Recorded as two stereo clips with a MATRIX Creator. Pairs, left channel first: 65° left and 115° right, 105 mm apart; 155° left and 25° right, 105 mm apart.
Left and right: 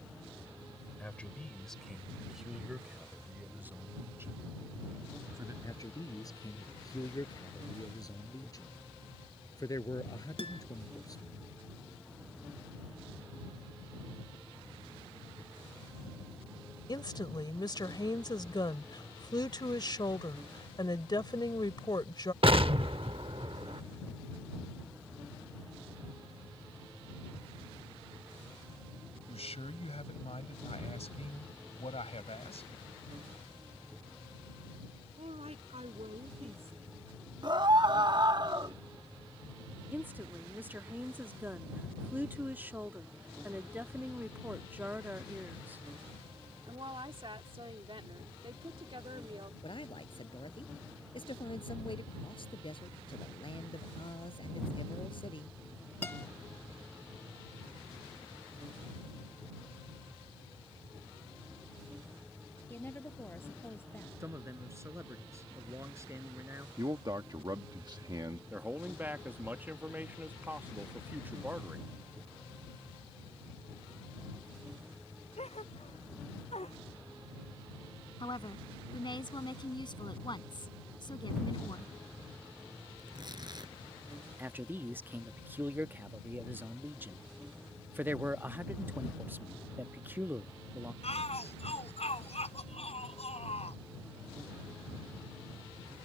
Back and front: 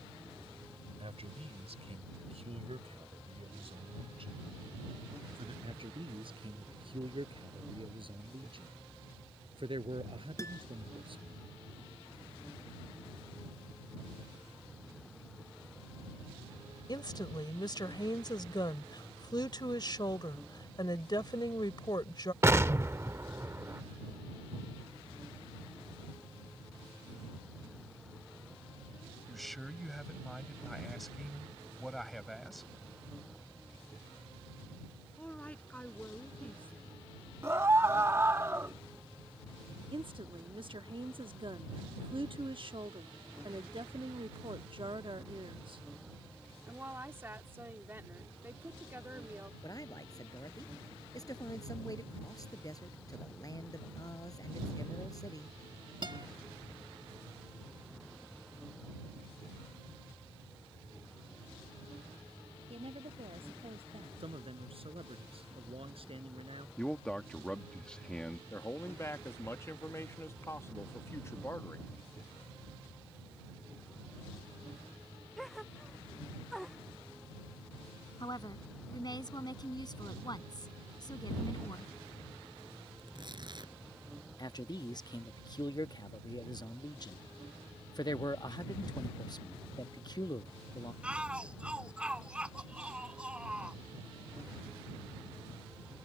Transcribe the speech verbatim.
After these came peculiar cavalry of his own legion. After these came peculiar cavalry of his own legion, for there were a hundred and twenty horsemen. Instantly, Mister Haynes's gun flew to his shoulder, and a deafening report jarred. You sure you haven't minded my asking what I have asked? All right, I will, he said. Ah! Instantly, Mister Haynes's gun flew to his shoulder, and a deafening report jarred our ears. And while I sat studying Ventnor, they put together a meal. What I'd like, said Dorothy, is to find some way to cross the desert to the land of Oz and its Emerald City. They never before supposed that. Some of them are celebrities of long-standing renown. The old doctor rubbed his hands. They're holding back as much information as possible for future bartering. However, we may as well make him useful at once, so give him an oar. After these came the peculiar cavalry of his own legion, for there were a hundred and twenty horsemen that peculiarly belonged. Ow! Ow! Ow! Ow! Ow!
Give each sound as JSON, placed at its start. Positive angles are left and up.
{"t": 1.0, "sound": "a man speaking", "azimuth_deg": -5}
{"t": 5.6, "sound": "a man speaking", "azimuth_deg": 15}
{"t": 10.4, "sound": "a guitar", "azimuth_deg": 100}
{"t": 16.9, "sound": "a woman speaking", "azimuth_deg": 115}
{"t": 22.4, "sound": "an explosion", "azimuth_deg": -85}
{"t": 29.3, "sound": "a man speaking", "azimuth_deg": 70}
{"t": 35.2, "sound": "a woman speaking", "azimuth_deg": -125}
{"t": 37.4, "sound": "a scream", "azimuth_deg": -80}
{"t": 39.9, "sound": "a woman speaking", "azimuth_deg": -45}
{"t": 46.7, "sound": "a woman speaking", "azimuth_deg": -90}
{"t": 49.6, "sound": "a man speaking", "azimuth_deg": 105}
{"t": 56.0, "sound": "a guitar", "azimuth_deg": 5}
{"t": 62.7, "sound": "a woman speaking", "azimuth_deg": 0}
{"t": 64.2, "sound": "a man speaking", "azimuth_deg": -50}
{"t": 66.8, "sound": "a man speaking", "azimuth_deg": -125}
{"t": 68.5, "sound": "a man speaking", "azimuth_deg": -165}
{"t": 75.4, "sound": "a gasp", "azimuth_deg": 70}
{"t": 78.2, "sound": "a woman speaking", "azimuth_deg": 110}
{"t": 83.0, "sound": "tearing paper", "azimuth_deg": -65}
{"t": 84.4, "sound": "a man speaking", "azimuth_deg": -175}
{"t": 91.0, "sound": "a shout", "azimuth_deg": 60}